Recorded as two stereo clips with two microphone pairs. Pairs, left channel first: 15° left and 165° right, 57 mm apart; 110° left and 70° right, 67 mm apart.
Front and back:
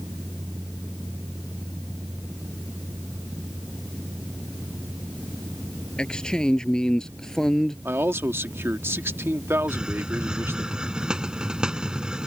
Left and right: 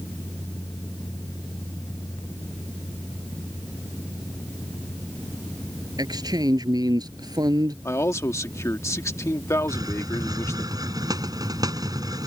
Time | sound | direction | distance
6.0 | a man speaking | 60° right | ?
7.8 | a man speaking | 155° left | ?
9.7 | a hiss | 90° right | ?